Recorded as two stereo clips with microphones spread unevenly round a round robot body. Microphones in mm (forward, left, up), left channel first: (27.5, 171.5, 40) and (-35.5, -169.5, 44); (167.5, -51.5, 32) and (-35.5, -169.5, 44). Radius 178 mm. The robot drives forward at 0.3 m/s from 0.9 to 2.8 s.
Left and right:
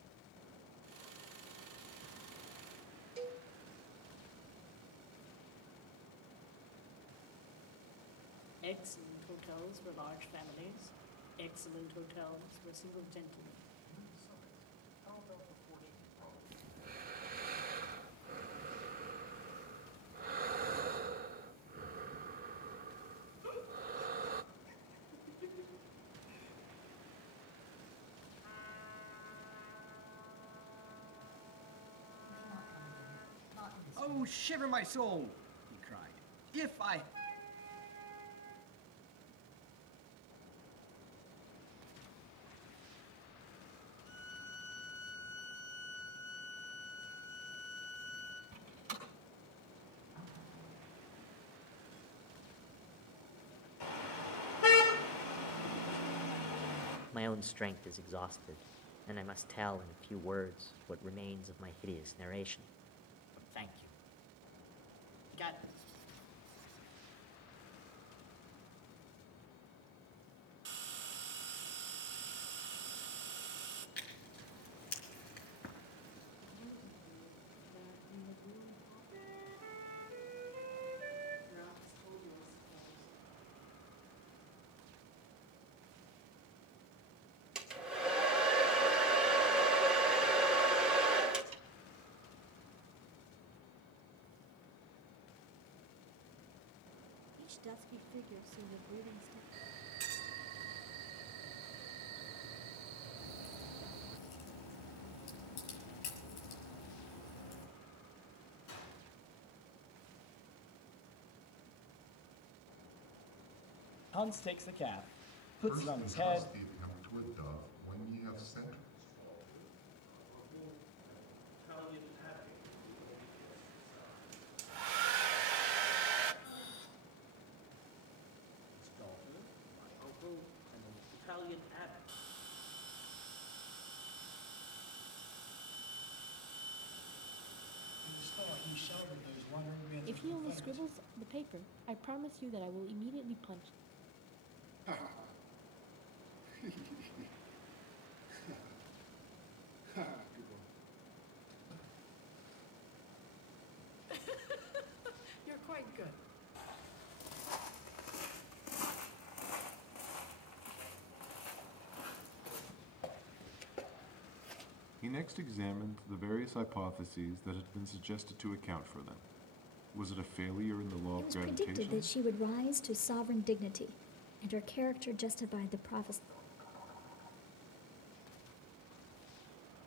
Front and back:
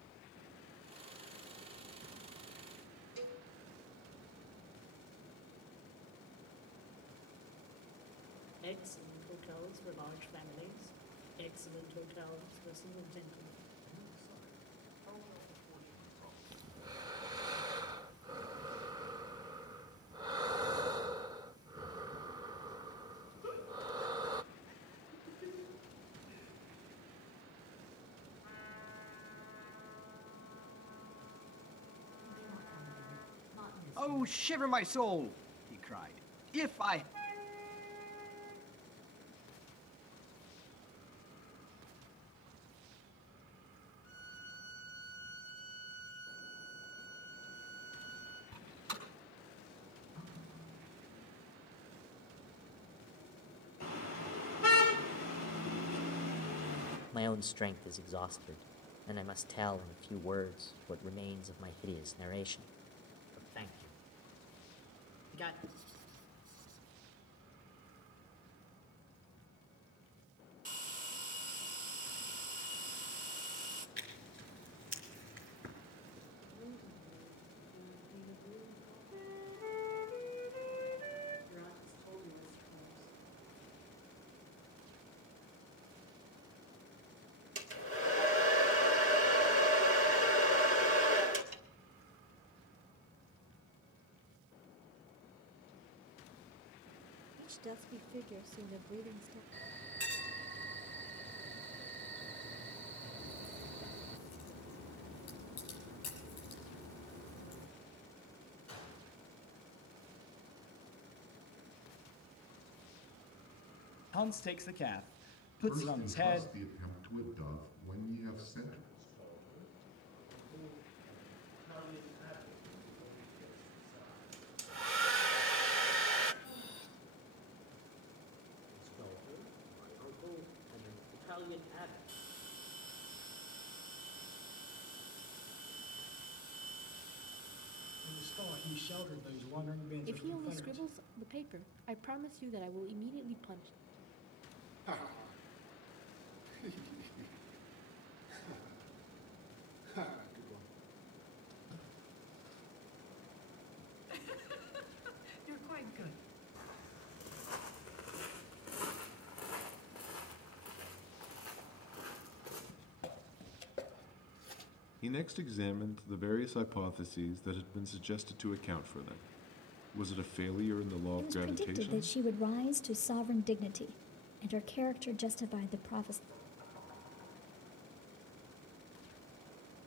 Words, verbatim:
Excellent hotels for large families. Excellent hotels for a single gentleman. Sorry. How about the forty Oh, shiver my soul, he cried. If I... My own strength is exhausted, and I must tell in a few words what remains of my hideous narration. Thank you. Got it. Dusky figure seemed a breathing step. Hans takes the calf, puts First it on his head. The attempt to a dove when ye have sent it. If he only scribbles the paper, I promise you that I will immediately punch. Good one. You're quite good. He next examined the various hypotheses that had been suggested to account for them. Was it a failure in the law of gravitation? It was predicted that she would rise to sovereign dignity, and her character justified the prophecy.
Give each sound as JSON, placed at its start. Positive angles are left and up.
{"t": 3.2, "sound": "a cowbell", "azimuth_deg": -175, "distance_m": 2.5}
{"t": 8.6, "sound": "a woman speaking", "azimuth_deg": 110, "distance_m": 1.8}
{"t": 13.8, "sound": "a man speaking", "azimuth_deg": 130, "distance_m": 5.0}
{"t": 16.4, "sound": "breathing", "azimuth_deg": -95, "distance_m": 0.5}
{"t": 23.4, "sound": "a giggle", "azimuth_deg": 125, "distance_m": 5.0}
{"t": 28.4, "sound": "a trumpet", "azimuth_deg": 105, "distance_m": 9.0}
{"t": 32.2, "sound": "a woman speaking", "azimuth_deg": 85, "distance_m": 4.5}
{"t": 34.0, "sound": "a man speaking", "azimuth_deg": -60, "distance_m": 0.8}
{"t": 37.1, "sound": "a flute", "azimuth_deg": -175, "distance_m": 3.0}
{"t": 44.0, "sound": "a violin", "azimuth_deg": 90, "distance_m": 5.5}
{"t": 48.5, "sound": "a door slam", "azimuth_deg": -170, "distance_m": 4.5}
{"t": 50.1, "sound": "a running tap", "azimuth_deg": 100, "distance_m": 3.0}
{"t": 53.8, "sound": "a car horn", "azimuth_deg": 95, "distance_m": 7.0}
{"t": 57.1, "sound": "a man speaking", "azimuth_deg": 0, "distance_m": 0.5}
{"t": 63.4, "sound": "a man speaking", "azimuth_deg": 110, "distance_m": 1.7}
{"t": 65.6, "sound": "writing", "azimuth_deg": -95, "distance_m": 1.5}
{"t": 70.7, "sound": "a bell", "azimuth_deg": -125, "distance_m": 1.1}
{"t": 74.0, "sound": "tearing paper", "azimuth_deg": 145, "distance_m": 3.5}
{"t": 76.4, "sound": "a woman speaking", "azimuth_deg": 125, "distance_m": 2.0}
{"t": 79.1, "sound": "a flute", "azimuth_deg": -170, "distance_m": 3.5}
{"t": 81.5, "sound": "a woman speaking", "azimuth_deg": 140, "distance_m": 10.0}
{"t": 87.5, "sound": "a hair dryer", "azimuth_deg": 170, "distance_m": 2.0}
{"t": 91.5, "sound": "a snare drum", "azimuth_deg": -175, "distance_m": 2.5}
{"t": 97.4, "sound": "a woman speaking", "azimuth_deg": -100, "distance_m": 0.8}
{"t": 99.5, "sound": "a bell", "azimuth_deg": -110, "distance_m": 1.0}
{"t": 103.2, "sound": "a crack", "azimuth_deg": 70, "distance_m": 6.5}
{"t": 108.7, "sound": "a gunshot", "azimuth_deg": 115, "distance_m": 9.0}
{"t": 114.1, "sound": "a man speaking", "azimuth_deg": 15, "distance_m": 0.7}
{"t": 115.7, "sound": "a man speaking", "azimuth_deg": 90, "distance_m": 6.5}
{"t": 118.9, "sound": "a man speaking", "azimuth_deg": 115, "distance_m": 10.0}
{"t": 124.3, "sound": "a hair dryer", "azimuth_deg": -120, "distance_m": 1.3}
{"t": 126.4, "sound": "breathing", "azimuth_deg": 75, "distance_m": 8.0}
{"t": 128.8, "sound": "a man speaking", "azimuth_deg": 130, "distance_m": 1.8}
{"t": 132.1, "sound": "a bell", "azimuth_deg": 165, "distance_m": 2.0}
{"t": 138.0, "sound": "a man speaking", "azimuth_deg": 120, "distance_m": 3.5}
{"t": 140.1, "sound": "a woman speaking", "azimuth_deg": -160, "distance_m": 0.5}
{"t": 144.9, "sound": "laughter", "azimuth_deg": -155, "distance_m": 1.3}
{"t": 151.5, "sound": "a splash", "azimuth_deg": 145, "distance_m": 8.5}
{"t": 153.8, "sound": "a giggle", "azimuth_deg": 75, "distance_m": 1.2}
{"t": 156.6, "sound": "footsteps", "azimuth_deg": 90, "distance_m": 1.5}
{"t": 162.7, "sound": "footsteps", "azimuth_deg": 30, "distance_m": 0.9}
{"t": 165.0, "sound": "a man speaking", "azimuth_deg": -15, "distance_m": 0.9}
{"t": 171.2, "sound": "a woman speaking", "azimuth_deg": 40, "distance_m": 0.7}
{"t": 176.3, "sound": "knocking", "azimuth_deg": 135, "distance_m": 9.5}